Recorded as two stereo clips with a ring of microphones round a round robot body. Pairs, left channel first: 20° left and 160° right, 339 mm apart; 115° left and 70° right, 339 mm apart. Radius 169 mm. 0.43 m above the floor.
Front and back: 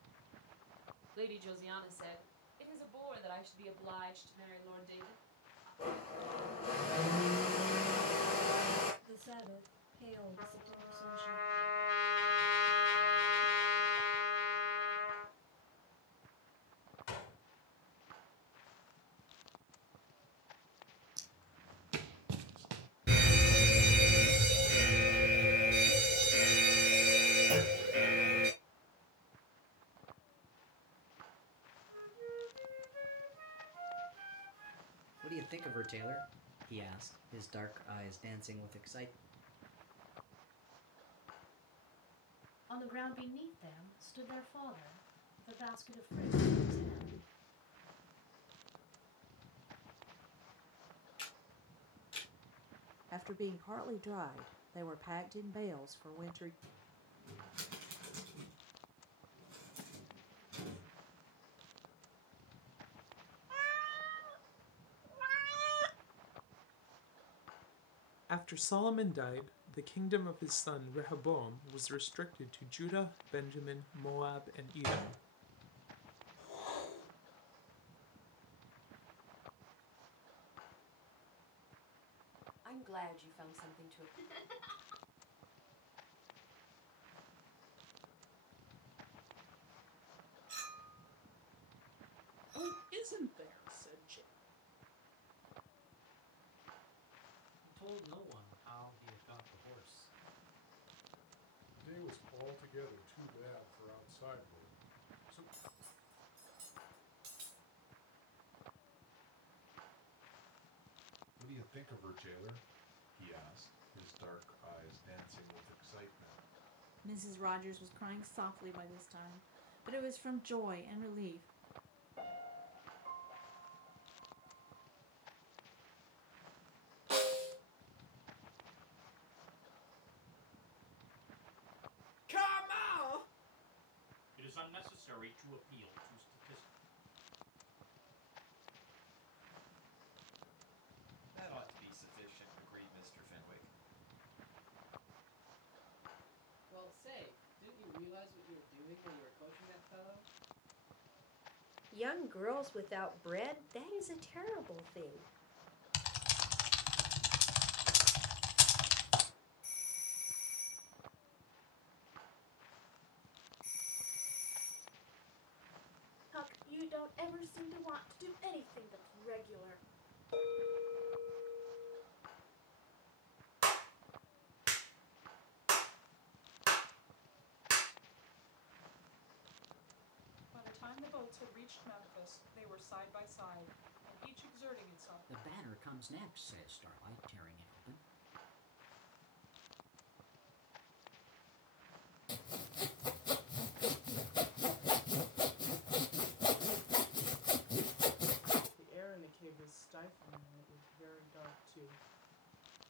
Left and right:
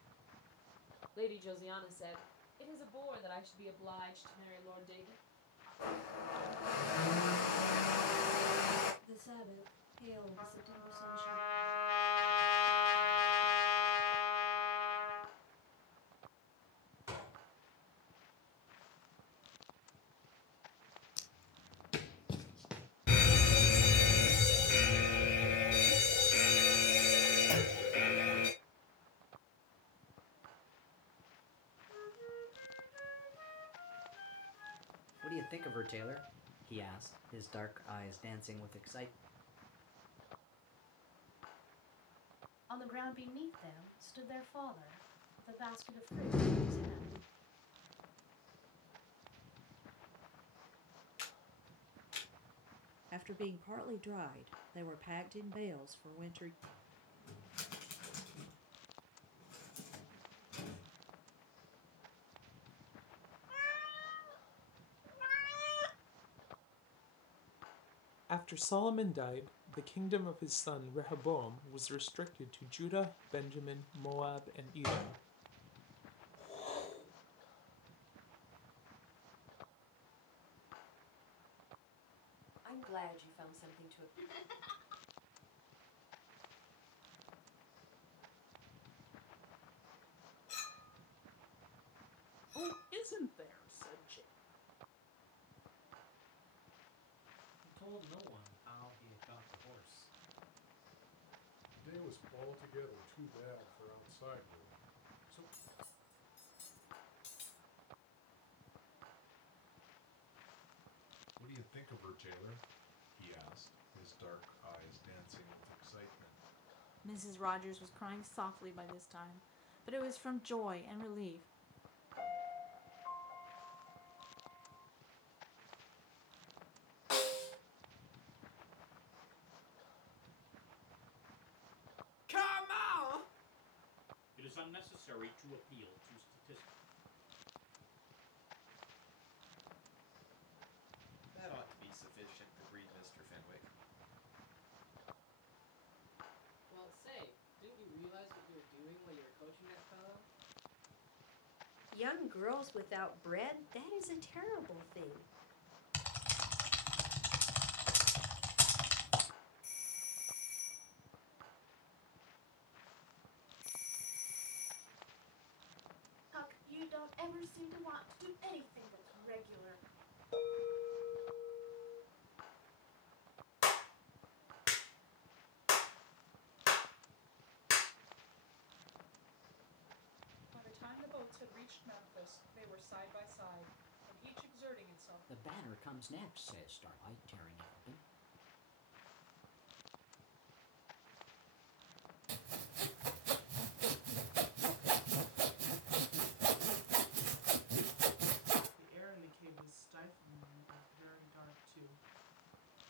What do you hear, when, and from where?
1.2 s a woman speaking: 170° right, 0.9 m
5.8 s a blender: 95° left, 3 m
9.0 s a woman speaking: 150° left, 5.5 m
10.4 s a trumpet: 80° left, 3.5 m
17.1 s a gunshot: 15° left, 2 m
21.2 s footsteps: 125° left, 0.9 m; by 22.9 s 150° right, 0.9 m
23.1 s a fire alarm: 145° left, 4 m
27.5 s a clunk: 140° left, 4.5 m
31.9 s a flute: 170° left, 3 m
35.2 s a man speaking: 170° right, 1.3 m
42.7 s a woman speaking: 90° left, 3 m
46.1 s a door slam: 30° left, 0.7 m
51.2 s a camera shutter: 95° left, 3 m
53.1 s a woman speaking: 90° right, 0.7 m
56.6 s a cupboard door: 150° left, 5.5 m
63.5 s a cat meowing: straight behind, 0.6 m
68.3 s a woman speaking: 50° left, 0.9 m
74.8 s a gunshot: 160° right, 3.5 m
76.4 s a whoosh: 45° left, 1.7 m
82.7 s a woman speaking: 115° left, 3 m
84.2 s laughter: 110° left, 3 m
90.5 s a clink: 145° left, 2.5 m
92.5 s a woman speaking: 170° right, 1.3 m
97.6 s a man speaking: straight behind, 4.5 m
101.8 s a man speaking: 65° left, 2.5 m
105.5 s cutlery clinking: 175° left, 5 m
111.4 s a man speaking: 145° left, 5 m
117.0 s a woman speaking: 155° right, 1.0 m
122.2 s a piano: 130° left, 4 m
127.1 s a snare drum: 130° left, 4 m
132.3 s a shout: 85° left, 1.8 m
134.4 s a man speaking: 175° left, 5 m
141.3 s a man speaking: 165° left, 2.5 m
146.7 s a man speaking: 135° left, 5.5 m
151.9 s a woman speaking: 115° left, 1.6 m
155.9 s typing on a keyboard: 30° left, 1.1 m
159.6 s a doorbell: 50° left, 4 m
166.3 s a woman speaking: 40° right, 2.5 m
170.3 s a bell: 50° left, 2.5 m
173.6 s a clap: 160° left, 1.7 m
180.5 s a woman speaking: 10° right, 2 m
185.3 s a man speaking: 170° left, 1.5 m
192.3 s sawing: 55° right, 1.0 m
198.8 s a woman speaking: 55° right, 1.9 m